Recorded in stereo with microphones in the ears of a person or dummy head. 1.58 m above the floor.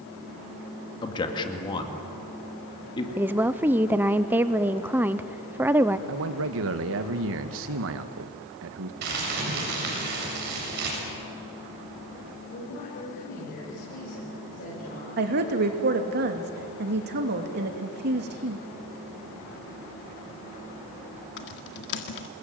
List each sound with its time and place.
1.0 s a man speaking: 25° left (ahead or behind), 2.5 m
3.2 s a woman speaking: 10° right (ahead or behind), 0.8 m
6.1 s a man speaking: 70° right (ahead or behind), 1.6 m
9.0 s crumpling: 55° right (ahead or behind), 7.5 m
12.5 s a woman speaking: 45° left (ahead or behind), 7.5 m
15.2 s a woman speaking: 50° right (ahead or behind), 2.5 m
21.4 s typing on a keyboard: 60° left (ahead or behind), 1.8 m